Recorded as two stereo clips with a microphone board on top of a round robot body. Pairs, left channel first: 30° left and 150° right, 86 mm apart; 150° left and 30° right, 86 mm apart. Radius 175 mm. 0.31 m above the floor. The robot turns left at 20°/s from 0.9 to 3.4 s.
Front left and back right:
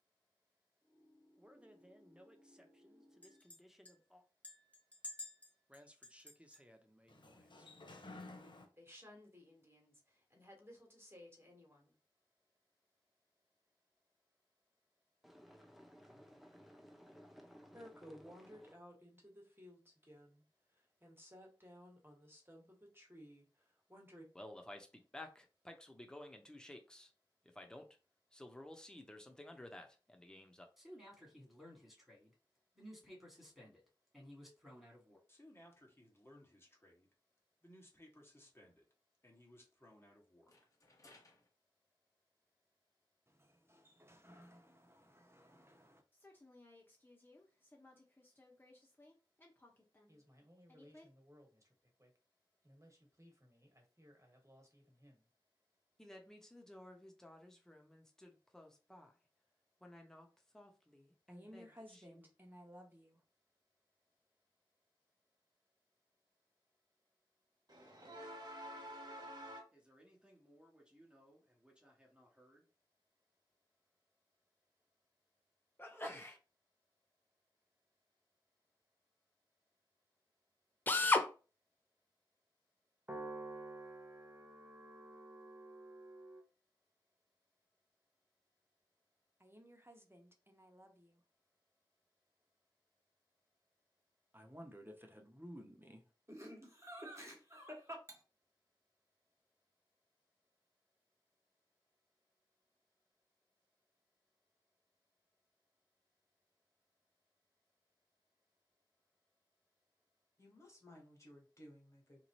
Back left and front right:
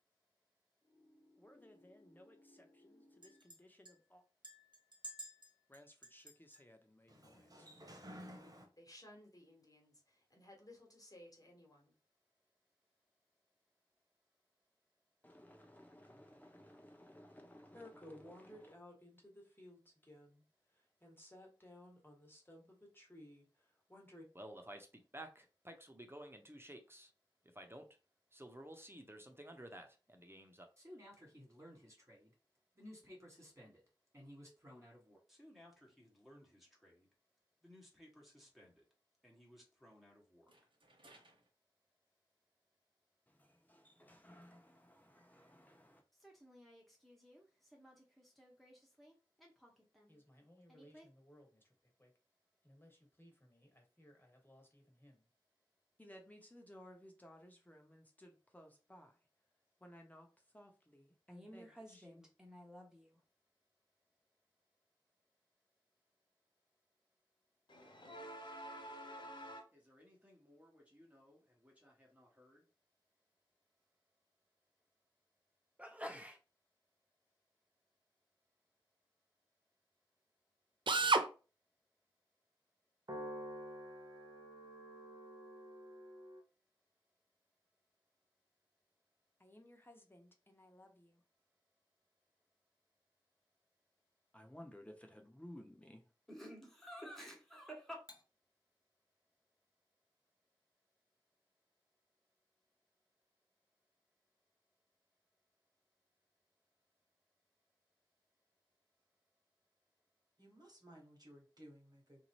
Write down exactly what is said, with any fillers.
Were there then no exceptions to this condition of all? Ransford shook his head and made no answer. They shunned the Indians and had little to say to anyone. Erica wandered out into the fields again and sat down on the stump of a tree, wondering... Well, if I speak back, Pikes will be going in two shakes. If I don't, Silver will see there's something under that, and the game's up. Soon after he had learned his trade, the newspaper suspended, and he was thrown out of work. Soon after he had learned his trade, the newspaper suspended, and he was thrown out of work. Certainly I excuse you, said Monte Cristo graciously, and pocket them. He is my only and relation in the world, Mister Pickwick, and unless you plead for me, I fear I have lost even him. He led me to the door of his daughter's room and stood close by, when I knocked softly. I am your husband, she... and I love you. Is there anything more which you know and which I have not heard? I am your husband, and I love you. I wondered if it had ruined me. You must mind what you are doing, my good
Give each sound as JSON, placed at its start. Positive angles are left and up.
{"t": 1.4, "sound": "a man speaking", "azimuth_deg": 170, "distance_m": 0.9}
{"t": 3.2, "sound": "a clink", "azimuth_deg": -35, "distance_m": 1.3}
{"t": 5.7, "sound": "a man speaking", "azimuth_deg": 155, "distance_m": 0.9}
{"t": 7.1, "sound": "a sliding door", "azimuth_deg": 10, "distance_m": 0.8}
{"t": 8.8, "sound": "a woman speaking", "azimuth_deg": 160, "distance_m": 1.6}
{"t": 15.2, "sound": "boiling", "azimuth_deg": 125, "distance_m": 0.9}
{"t": 17.7, "sound": "a woman speaking", "azimuth_deg": -175, "distance_m": 1.6}
{"t": 24.4, "sound": "a man speaking", "azimuth_deg": -40, "distance_m": 0.9}
{"t": 30.8, "sound": "a man speaking", "azimuth_deg": -65, "distance_m": 1.9}
{"t": 35.3, "sound": "a man speaking", "azimuth_deg": 55, "distance_m": 1.7}
{"t": 40.5, "sound": "a rattle", "azimuth_deg": -20, "distance_m": 1.0}
{"t": 43.3, "sound": "a sliding door", "azimuth_deg": -160, "distance_m": 0.9}
{"t": 46.1, "sound": "a woman speaking", "azimuth_deg": 60, "distance_m": 1.0}
{"t": 50.1, "sound": "a man speaking", "azimuth_deg": -165, "distance_m": 1.5}
{"t": 56.0, "sound": "a woman speaking", "azimuth_deg": 105, "distance_m": 1.0}
{"t": 61.3, "sound": "a woman speaking", "azimuth_deg": -105, "distance_m": 1.0}
{"t": 67.7, "sound": "a bell", "azimuth_deg": 170, "distance_m": 1.0}
{"t": 69.7, "sound": "a man speaking", "azimuth_deg": -85, "distance_m": 1.4}
{"t": 75.8, "sound": "a sneeze", "azimuth_deg": 25, "distance_m": 1.1}
{"t": 80.9, "sound": "a drill", "azimuth_deg": -40, "distance_m": 0.5}
{"t": 83.1, "sound": "a piano", "azimuth_deg": -80, "distance_m": 0.6}
{"t": 89.4, "sound": "a woman speaking", "azimuth_deg": -175, "distance_m": 0.9}
{"t": 94.3, "sound": "a man speaking", "azimuth_deg": -155, "distance_m": 0.9}
{"t": 96.3, "sound": "laughter", "azimuth_deg": -125, "distance_m": 1.9}
{"t": 98.1, "sound": "cutlery clinking", "azimuth_deg": 170, "distance_m": 0.9}
{"t": 110.4, "sound": "a woman speaking", "azimuth_deg": -15, "distance_m": 1.9}